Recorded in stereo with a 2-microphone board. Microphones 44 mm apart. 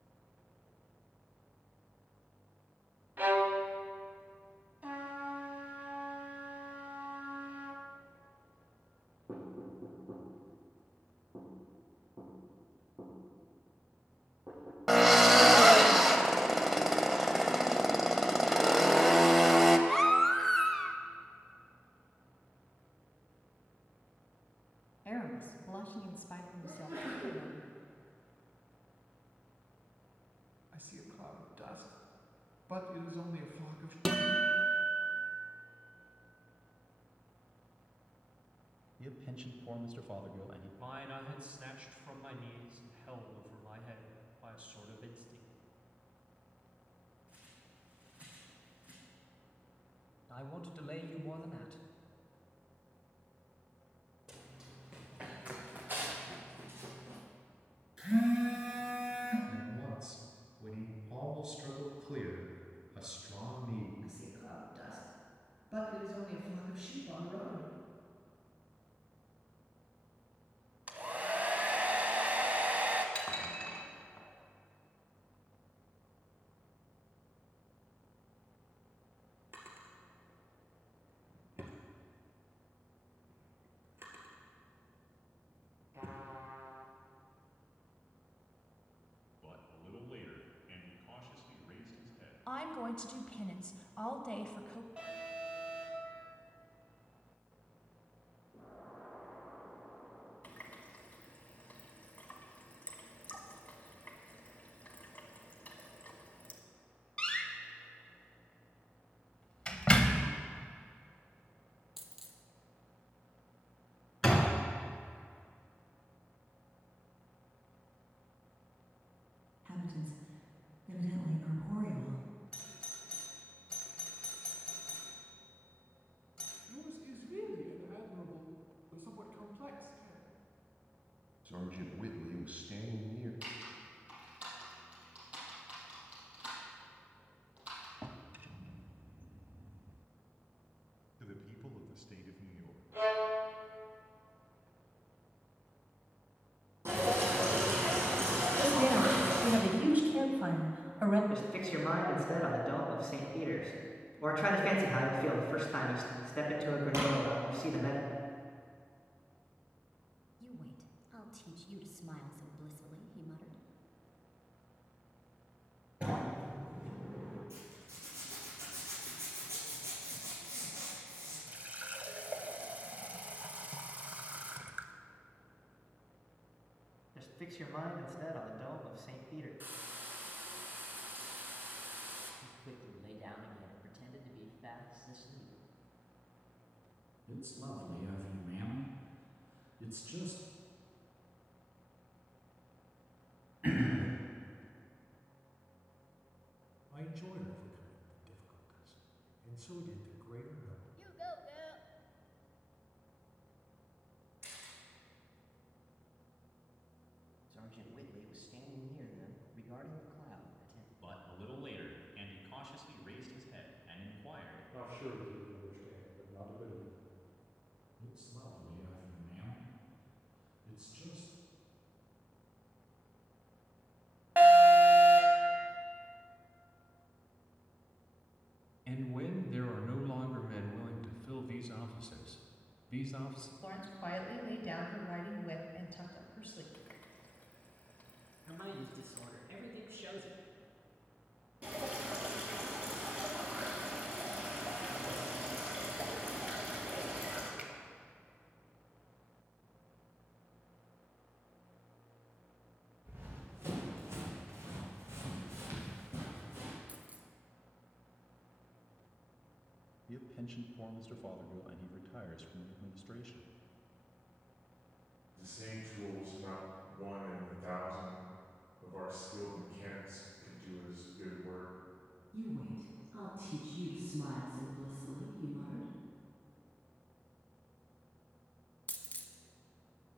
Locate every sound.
3.2 s a violin: 50° right (ahead or behind), 0.8 m
4.8 s a trumpet: 35° right (ahead or behind), 1.4 m
9.3 s knocking: 65° right (ahead or behind), 5.5 m
14.9 s a drill: 5° right (ahead or behind), 0.8 m
19.9 s a baby crying: 5° left (ahead or behind), 0.8 m
25.1 s a woman speaking: 40° left (ahead or behind), 1.4 m
26.6 s a sneeze: 70° right (ahead or behind), 3 m
30.7 s a man speaking: 45° right (ahead or behind), 1.8 m
34.0 s a guitar: centre (ahead or behind), 1.4 m
39.0 s a man speaking: 25° right (ahead or behind), 0.9 m
40.8 s a man speaking: 30° right (ahead or behind), 1.4 m
47.3 s a bird: 30° right (ahead or behind), 4 m
50.3 s a man speaking: 20° left (ahead or behind), 1.1 m
54.3 s running footsteps: 10° right (ahead or behind), 4 m; by 57.2 s 70° right (ahead or behind), 3.5 m
58.0 s a phone buzzing: 15° right (ahead or behind), 3.5 m
59.5 s a man speaking: 20° right (ahead or behind), 3.5 m
64.0 s a man speaking: 20° right (ahead or behind), 3 m
70.9 s a hair dryer: 35° right (ahead or behind), 1.0 m
73.2 s dishes clattering: 25° left (ahead or behind), 1.6 m
79.5 s a drawer: 60° right (ahead or behind), 1.9 m
85.9 s a trumpet: 75° right (ahead or behind), 1.4 m
89.4 s a man speaking: centre (ahead or behind), 1.6 m
92.5 s a woman speaking: 20° left (ahead or behind), 1.0 m
95.0 s an alarm: 30° right (ahead or behind), 5 m
98.5 s an explosion: 10° left (ahead or behind), 2.5 m
100.4 s a running tap: 35° left (ahead or behind), 1.5 m
107.2 s a door slam: 25° left (ahead or behind), 0.9 m
112.0 s a dropped coin: 5° right (ahead or behind), 1.4 m
114.2 s a door slam: 10° left (ahead or behind), 2.5 m
119.7 s a woman speaking: 40° right (ahead or behind), 2.5 m
122.5 s a doorbell: 15° left (ahead or behind), 2 m
126.7 s a man speaking: 50° right (ahead or behind), 1.9 m
131.4 s a man speaking: 35° right (ahead or behind), 1.3 m
133.4 s typing on a keyboard: 30° right (ahead or behind), 4 m
138.0 s a drawer: 50° right (ahead or behind), 0.7 m
141.2 s a man speaking: 15° right (ahead or behind), 1.3 m
142.9 s a violin: 65° right (ahead or behind), 4 m
146.8 s dripping: 75° right (ahead or behind), 4.5 m
148.6 s a woman speaking: 35° right (ahead or behind), 1.8 m
151.3 s a man speaking: 20° left (ahead or behind), 3 m
156.9 s a pop: 80° right, 4.5 m
160.4 s a woman speaking: centre (ahead or behind), 1.3 m
166.0 s a sliding door: 30° right (ahead or behind), 4 m
167.5 s a zipper: 75° right (ahead or behind), 5 m
171.5 s a running tap: 35° right (ahead or behind), 0.7 m
177.2 s a man speaking: centre (ahead or behind), 2 m
179.6 s frying: 50° right (ahead or behind), 1.7 m
182.4 s a man speaking: 25° right (ahead or behind), 2 m
187.3 s a man speaking: 65° right (ahead or behind), 3.5 m
193.6 s throat clearing: 40° right (ahead or behind), 2.5 m
196.9 s a man speaking: 5° right (ahead or behind), 2 m
201.0 s a child speaking: 30° left (ahead or behind), 0.7 m
204.4 s a camera shutter: 65° right (ahead or behind), 5.5 m
207.5 s a man speaking: 30° right (ahead or behind), 1.6 m
211.0 s a man speaking: 5° right (ahead or behind), 2 m
214.7 s a man speaking: 60° right (ahead or behind), 5 m
218.0 s a man speaking: 20° right (ahead or behind), 3 m
224.4 s an alarm: 45° right (ahead or behind), 1.6 m
228.9 s a man speaking: 15° left (ahead or behind), 1.2 m
233.6 s a woman speaking: 30° left (ahead or behind), 1.7 m
236.7 s a running tap: 40° left (ahead or behind), 1.0 m
238.5 s a man speaking: 65° right (ahead or behind), 2.5 m
241.6 s dripping: 40° right (ahead or behind), 3 m
247.6 s a finger snap: 30° right (ahead or behind), 1.2 m
253.1 s running footsteps: 50° right (ahead or behind), 3 m; by 256.8 s 55° right (ahead or behind), 5.5 m
256.9 s a dropped coin: 35° right (ahead or behind), 1.1 m
260.1 s a man speaking: 5° left (ahead or behind), 0.9 m
265.4 s a man speaking: 75° right (ahead or behind), 5.5 m
272.3 s a woman speaking: 55° right (ahead or behind), 3 m
278.9 s a dropped coin: 40° left (ahead or behind), 1.1 m